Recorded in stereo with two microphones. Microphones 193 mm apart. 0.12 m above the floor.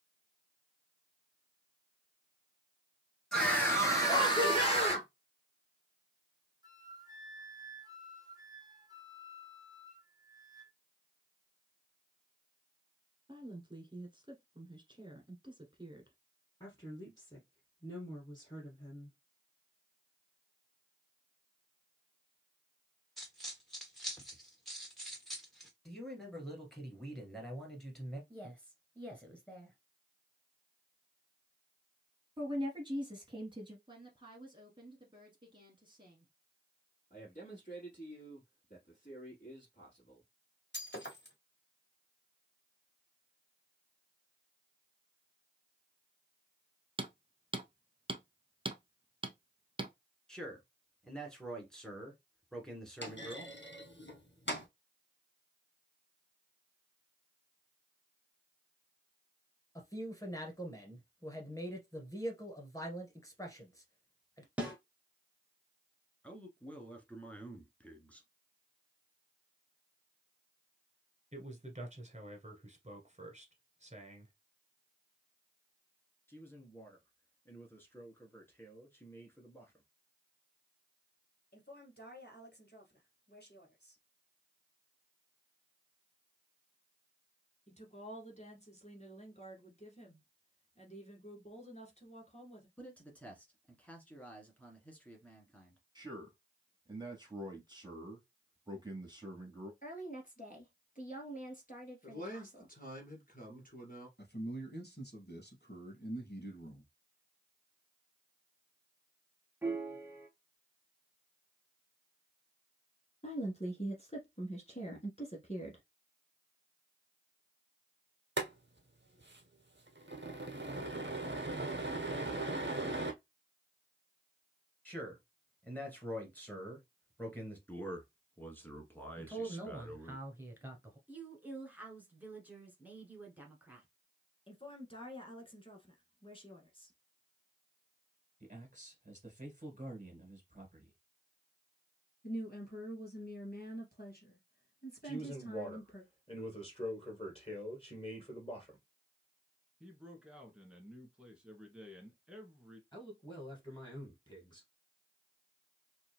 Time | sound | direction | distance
3.3 | a scream | 5° left (ahead or behind) | 2 m
6.6 | a flute | 20° right (ahead or behind) | 1.0 m
13.3 | a woman speaking | 25° right (ahead or behind) | 1.4 m
16.6 | a woman speaking | 20° left (ahead or behind) | 2.5 m
23.2 | a dropped coin | centre (ahead or behind) | 1.5 m
25.9 | a man speaking | centre (ahead or behind) | 2 m
28.3 | a woman speaking | 5° left (ahead or behind) | 2 m
32.4 | a woman speaking | 25° right (ahead or behind) | 2 m
33.9 | a woman speaking | 25° right (ahead or behind) | 1.3 m
37.1 | a man speaking | 45° left (ahead or behind) | 2.5 m
40.7 | breaking glass | 65° left (ahead or behind) | 2.5 m
47.0 | hammering | 30° right (ahead or behind) | 0.6 m
50.3 | a man speaking | 5° left (ahead or behind) | 1.8 m
53.0 | a clunk | 70° left (ahead or behind) | 1.9 m
59.8 | a man speaking | 15° left (ahead or behind) | 1.8 m
64.6 | a snare drum | 5° right (ahead or behind) | 1.5 m
66.2 | a man speaking | 5° left (ahead or behind) | 1.2 m
71.3 | a man speaking | 35° right (ahead or behind) | 1.5 m
76.3 | a man speaking | 10° left (ahead or behind) | 1.3 m
81.5 | a woman speaking | 55° left (ahead or behind) | 2.5 m
87.7 | a woman speaking | 35° left (ahead or behind) | 1.8 m
92.8 | a man speaking | 5° left (ahead or behind) | 1.6 m
96.0 | a man speaking | 25° right (ahead or behind) | 2.0 m
99.8 | a woman speaking | 45° left (ahead or behind) | 2.5 m
102.0 | a man speaking | 45° left (ahead or behind) | 2.5 m
104.2 | a man speaking | 55° left (ahead or behind) | 2.5 m
109.6 | a piano | 10° right (ahead or behind) | 1.0 m
113.2 | a woman speaking | 35° left (ahead or behind) | 1.4 m
118.4 | boiling | 70° right (ahead or behind) | 1.0 m
124.8 | a man speaking | 10° left (ahead or behind) | 2 m
127.7 | a man speaking | 10° left (ahead or behind) | 1.1 m
129.2 | a man speaking | 10° right (ahead or behind) | 1.5 m
131.1 | a woman speaking | 10° right (ahead or behind) | 1.6 m
134.5 | a woman speaking | 25° left (ahead or behind) | 1.2 m
138.4 | a man speaking | 40° right (ahead or behind) | 2.5 m
142.2 | a woman speaking | 55° left (ahead or behind) | 2.5 m
145.0 | a man speaking | 30° left (ahead or behind) | 2.5 m
149.8 | a man speaking | 5° right (ahead or behind) | 1.4 m
152.9 | a man speaking | 25° left (ahead or behind) | 3 m